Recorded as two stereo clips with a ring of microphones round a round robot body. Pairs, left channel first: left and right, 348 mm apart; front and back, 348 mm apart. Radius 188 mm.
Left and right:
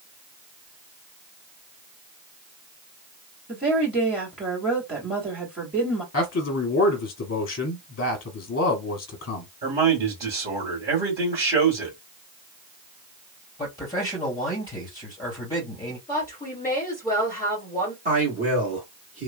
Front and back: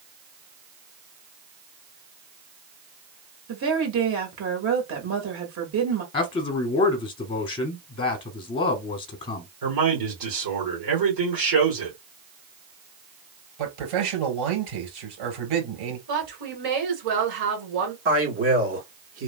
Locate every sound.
3.5 s a woman speaking: 175° right, 1.2 m
6.1 s a man speaking: 55° left, 0.9 m
9.6 s a man speaking: 155° right, 1.3 m
13.6 s a man speaking: 175° left, 2 m
16.1 s a woman speaking: 175° left, 2 m
18.1 s a man speaking: 150° right, 1.2 m